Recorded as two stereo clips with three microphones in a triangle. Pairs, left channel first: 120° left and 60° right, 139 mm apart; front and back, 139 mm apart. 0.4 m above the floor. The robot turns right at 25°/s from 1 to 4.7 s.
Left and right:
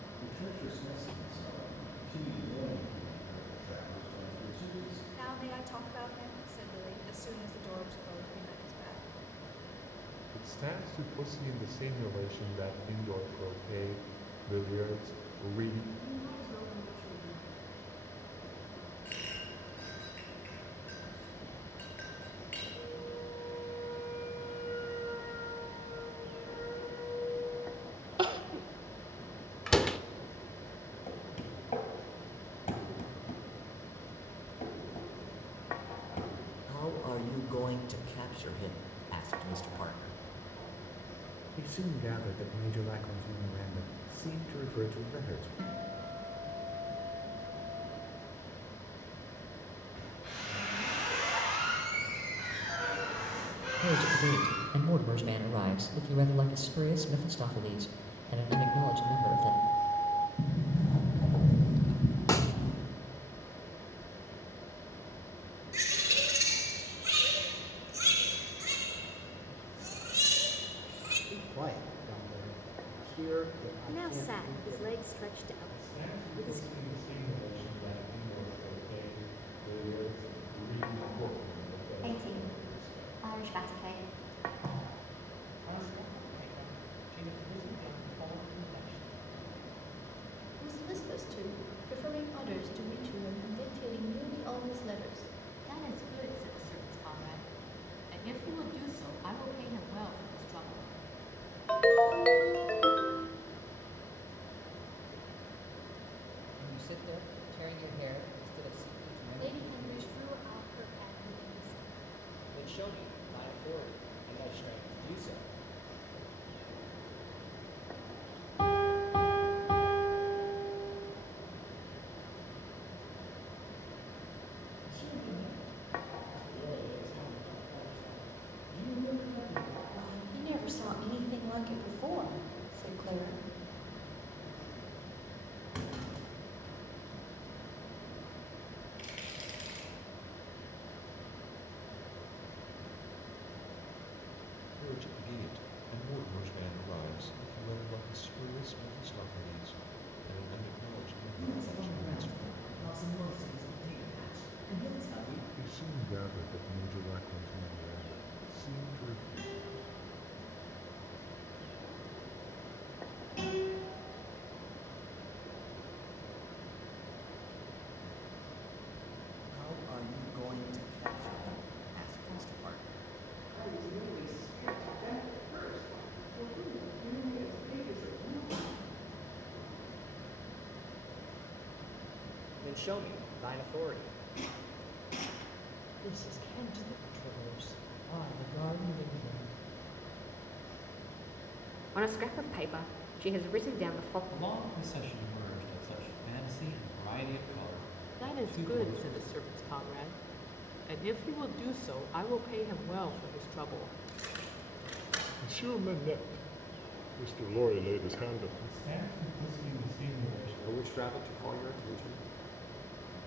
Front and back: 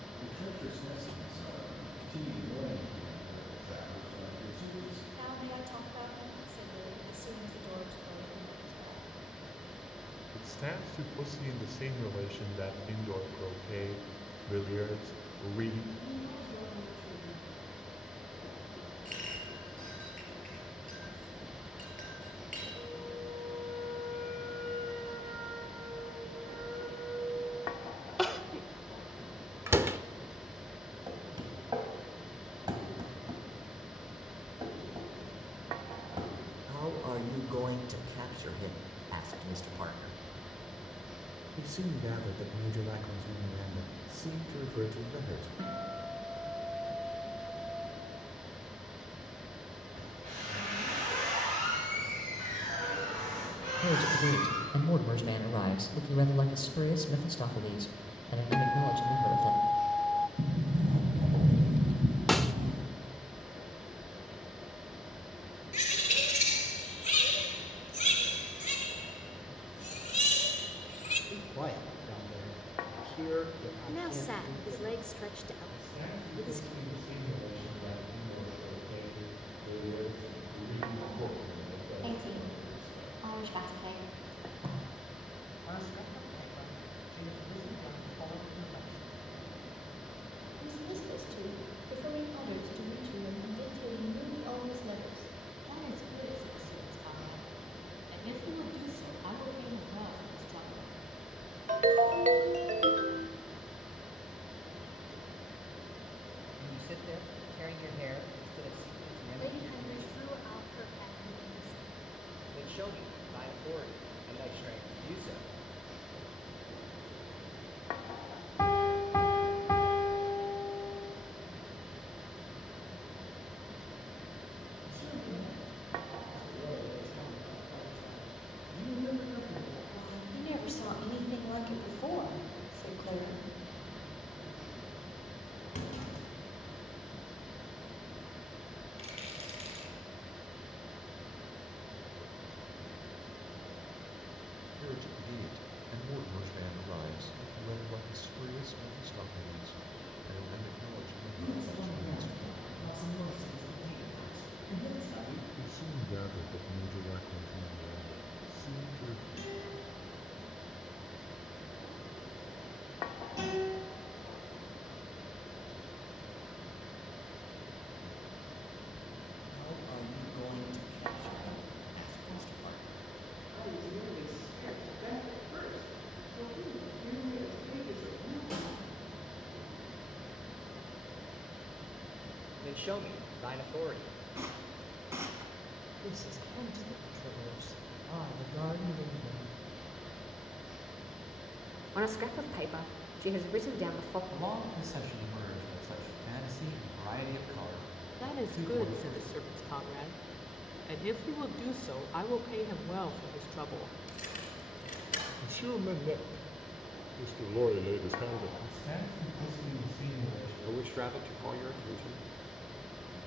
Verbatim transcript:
Treacherous nestlings are key warning for travelers trying to exit. Now, may I talk about him? Said Lily, as soon as the door was closed behind his back. It stands to pussy in the same relation that indoor croquet, billiards, reading. How are you going to capture him? Asked Mister Parker. He soon gathered that Major Lackland's memorandum seemed to refer to letters. Wait, wait, and Mortimer's man arrives, looking rather like a spurious Mephistopheles, and an unacknowledged member of the... Be quiet down there. Here, but I now can't sat, his legs stretched out. With his in the same relation that indoor croquet, billiards, reading a book in the hotel. eighteen. Irish batter play. On a scrap of paper, she has written down the following information. He's listless too, preferring others to read to him and dictating nearly all his letters. That is good, said the servant's comrade. And if he will do so, I will pay him well for his trouble. And you sit there, tearing your hair, instead of speaking to him. Lady Henry drew out her pen and began to stamp. It shall be, by authority, and my strength to do so. Monsieur le Maire, said Lily as Helen felt quite excited, do you know where he was? Why, you never saw anything like it before, said Clara. Carriage at the gate, and Mortimer's man arrives, looking rather like a spurious Mephistopheles, and an unacknowledged member of the Chinese family. Some nonsense indeed, that, and he'll tell you. He soon gathered that Major Lackland's memorandum seemed to refer. How are you going to capture him? Asked Mister Parker. By using a strict method first. Nothing will do as big as a ruler. Then show me thine authority. This is a haunted traverse. Ah, the Garden of Eden. On a scrap of paper, she has written down the following. A long procession emerged of such fancy and variety of color. That is good, said the servant's comrade. And if he will do so, I will pay him well for his trouble. Monsieur Manette. Mister Lorry laid his hand upon. Stands to pussy in the same relation. I wish rather to call your attention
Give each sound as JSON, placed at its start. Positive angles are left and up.
{"t": 0.2, "sound": "a man speaking", "azimuth_deg": 80, "distance_m": 3.5}
{"t": 5.2, "sound": "a woman speaking", "azimuth_deg": -155, "distance_m": 1.9}
{"t": 10.3, "sound": "a man speaking", "azimuth_deg": -85, "distance_m": 1.3}
{"t": 15.9, "sound": "a woman speaking", "azimuth_deg": 30, "distance_m": 5.0}
{"t": 19.1, "sound": "a clink", "azimuth_deg": -165, "distance_m": 4.0}
{"t": 22.7, "sound": "a flute", "azimuth_deg": 165, "distance_m": 8.5}
{"t": 28.2, "sound": "crying", "azimuth_deg": -90, "distance_m": 0.7}
{"t": 29.7, "sound": "a door slam", "azimuth_deg": -165, "distance_m": 0.5}
{"t": 31.1, "sound": "knocking", "azimuth_deg": 125, "distance_m": 1.9}
{"t": 36.7, "sound": "a man speaking", "azimuth_deg": 135, "distance_m": 1.2}
{"t": 41.6, "sound": "a man speaking", "azimuth_deg": 175, "distance_m": 1.3}
{"t": 45.6, "sound": "a guitar", "azimuth_deg": -120, "distance_m": 3.0}
{"t": 50.0, "sound": "a squeak", "azimuth_deg": -155, "distance_m": 8.0}
{"t": 53.8, "sound": "a man speaking", "azimuth_deg": -35, "distance_m": 1.4}
{"t": 58.5, "sound": "a guitar", "azimuth_deg": 85, "distance_m": 0.5}
{"t": 60.4, "sound": "a sliding door", "azimuth_deg": 175, "distance_m": 1.4}
{"t": 62.3, "sound": "a snare drum", "azimuth_deg": 90, "distance_m": 0.5}
{"t": 65.7, "sound": "a bird", "azimuth_deg": 0, "distance_m": 1.3}
{"t": 71.3, "sound": "a man speaking", "azimuth_deg": -70, "distance_m": 1.4}
{"t": 73.9, "sound": "a woman speaking", "azimuth_deg": 70, "distance_m": 0.8}
{"t": 75.7, "sound": "a man speaking", "azimuth_deg": 155, "distance_m": 8.5}
{"t": 82.0, "sound": "a woman speaking", "azimuth_deg": -135, "distance_m": 2.5}
{"t": 84.3, "sound": "tape being pulled", "azimuth_deg": -130, "distance_m": 4.0}
{"t": 85.7, "sound": "a woman speaking", "azimuth_deg": -55, "distance_m": 2.5}
{"t": 90.6, "sound": "a woman speaking", "azimuth_deg": -150, "distance_m": 2.5}
{"t": 95.7, "sound": "a woman speaking", "azimuth_deg": -145, "distance_m": 2.5}
{"t": 101.7, "sound": "a ringtone", "azimuth_deg": -160, "distance_m": 0.6}
{"t": 106.6, "sound": "a man speaking", "azimuth_deg": -105, "distance_m": 1.4}
{"t": 109.4, "sound": "a woman speaking", "azimuth_deg": -50, "distance_m": 1.3}
{"t": 112.5, "sound": "a man speaking", "azimuth_deg": 105, "distance_m": 1.2}
{"t": 118.6, "sound": "a piano", "azimuth_deg": 70, "distance_m": 1.3}
{"t": 124.8, "sound": "a man speaking", "azimuth_deg": 105, "distance_m": 4.5}
{"t": 129.9, "sound": "a woman speaking", "azimuth_deg": -25, "distance_m": 2.0}
{"t": 135.8, "sound": "a clunk", "azimuth_deg": 25, "distance_m": 3.0}
{"t": 139.0, "sound": "a rattle", "azimuth_deg": 140, "distance_m": 3.5}
{"t": 144.8, "sound": "a man speaking", "azimuth_deg": 130, "distance_m": 1.1}
{"t": 151.4, "sound": "a man speaking", "azimuth_deg": 60, "distance_m": 6.0}
{"t": 155.6, "sound": "a man speaking", "azimuth_deg": 20, "distance_m": 0.9}
{"t": 159.4, "sound": "a guitar", "azimuth_deg": 40, "distance_m": 4.0}
{"t": 163.4, "sound": "a guitar", "azimuth_deg": 115, "distance_m": 9.5}
{"t": 169.5, "sound": "a man speaking", "azimuth_deg": -5, "distance_m": 1.7}
{"t": 173.5, "sound": "a woman speaking", "azimuth_deg": -120, "distance_m": 6.0}
{"t": 178.5, "sound": "a snare drum", "azimuth_deg": 90, "distance_m": 9.5}
{"t": 182.6, "sound": "a man speaking", "azimuth_deg": -110, "distance_m": 1.1}
{"t": 184.3, "sound": "a rattle", "azimuth_deg": 110, "distance_m": 1.7}
{"t": 186.0, "sound": "a woman speaking", "azimuth_deg": 125, "distance_m": 1.6}
{"t": 191.9, "sound": "a woman speaking", "azimuth_deg": -130, "distance_m": 1.0}
{"t": 194.3, "sound": "a man speaking", "azimuth_deg": 115, "distance_m": 2.5}
{"t": 198.2, "sound": "a woman speaking", "azimuth_deg": 65, "distance_m": 0.8}
{"t": 204.1, "sound": "keys jangling", "azimuth_deg": 15, "distance_m": 3.0}
{"t": 205.4, "sound": "a man speaking", "azimuth_deg": -130, "distance_m": 0.8}
{"t": 208.6, "sound": "a man speaking", "azimuth_deg": -70, "distance_m": 2.5}
{"t": 210.6, "sound": "a man speaking", "azimuth_deg": 115, "distance_m": 0.9}